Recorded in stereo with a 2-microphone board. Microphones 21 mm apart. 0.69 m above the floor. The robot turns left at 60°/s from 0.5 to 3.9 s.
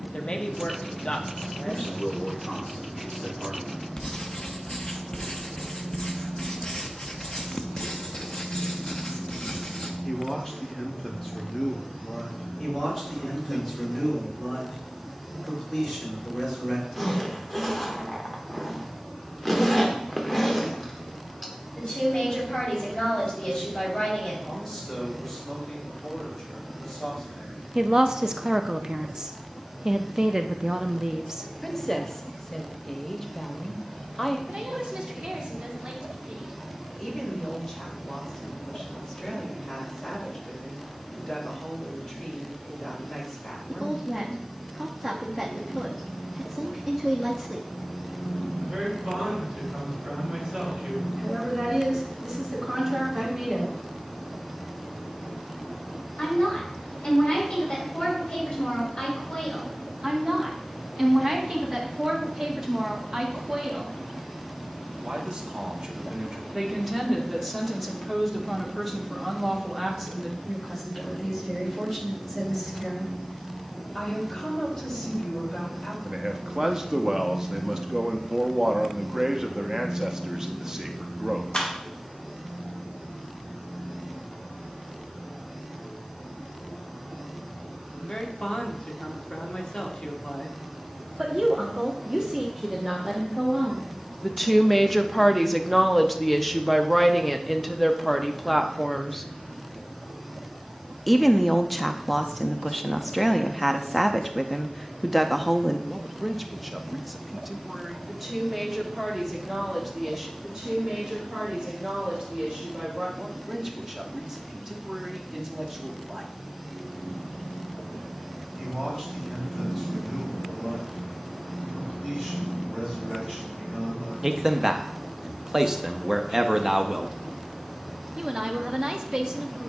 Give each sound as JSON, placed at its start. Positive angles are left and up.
{"t": 0.1, "sound": "a man speaking", "azimuth_deg": 105, "distance_m": 0.8}
{"t": 1.6, "sound": "a man speaking", "azimuth_deg": 85, "distance_m": 1.3}
{"t": 4.0, "sound": "writing", "side_deg": 30, "distance_m": 0.6}
{"t": 10.0, "sound": "a man speaking", "side_deg": 5, "distance_m": 0.8}
{"t": 12.6, "sound": "a man speaking", "side_deg": 0, "distance_m": 3.0}
{"t": 17.0, "sound": "a zipper", "side_deg": 0, "distance_m": 1.0}
{"t": 21.8, "sound": "a woman speaking", "side_deg": 35, "distance_m": 4.0}
{"t": 24.4, "sound": "a man speaking", "side_deg": 5, "distance_m": 3.0}
{"t": 27.8, "sound": "a woman speaking", "side_deg": -35, "distance_m": 0.5}
{"t": 31.6, "sound": "a woman speaking", "side_deg": 15, "distance_m": 0.8}
{"t": 34.5, "sound": "a woman speaking", "side_deg": -60, "distance_m": 1.5}
{"t": 37.0, "sound": "a woman speaking", "side_deg": 15, "distance_m": 2.5}
{"t": 43.7, "sound": "a woman speaking", "side_deg": -20, "distance_m": 0.7}
{"t": 48.6, "sound": "a man speaking", "side_deg": -40, "distance_m": 3.5}
{"t": 51.1, "sound": "a woman speaking", "side_deg": -20, "distance_m": 2.0}
{"t": 56.2, "sound": "a woman speaking", "side_deg": 45, "distance_m": 2.5}
{"t": 60.0, "sound": "a woman speaking", "side_deg": -30, "distance_m": 1.3}
{"t": 65.0, "sound": "a man speaking", "side_deg": -50, "distance_m": 1.1}
{"t": 66.5, "sound": "a woman speaking", "side_deg": -10, "distance_m": 1.3}
{"t": 70.4, "sound": "a woman speaking", "side_deg": 0, "distance_m": 2.5}
{"t": 74.0, "sound": "a woman speaking", "side_deg": 20, "distance_m": 2.5}
{"t": 76.0, "sound": "a man speaking", "side_deg": -30, "distance_m": 0.7}
{"t": 81.5, "sound": "a clap", "side_deg": 40, "distance_m": 1.2}
{"t": 88.0, "sound": "a man speaking", "side_deg": 30, "distance_m": 1.0}
{"t": 91.2, "sound": "a woman speaking", "side_deg": -35, "distance_m": 1.1}
{"t": 92.6, "sound": "a woman speaking", "side_deg": -15, "distance_m": 0.8}
{"t": 94.2, "sound": "a woman speaking", "side_deg": 0, "distance_m": 0.6}
{"t": 101.1, "sound": "a woman speaking", "side_deg": -5, "distance_m": 0.5}
{"t": 105.9, "sound": "a man speaking", "side_deg": -10, "distance_m": 0.6}
{"t": 108.1, "sound": "a woman speaking", "side_deg": -10, "distance_m": 1.2}
{"t": 110.4, "sound": "a woman speaking", "side_deg": -40, "distance_m": 3.0}
{"t": 113.2, "sound": "a man speaking", "side_deg": -35, "distance_m": 1.1}
{"t": 118.6, "sound": "a man speaking", "side_deg": -10, "distance_m": 4.0}
{"t": 124.2, "sound": "a man speaking", "side_deg": -30, "distance_m": 0.6}
{"t": 128.2, "sound": "a woman speaking", "side_deg": -40, "distance_m": 0.6}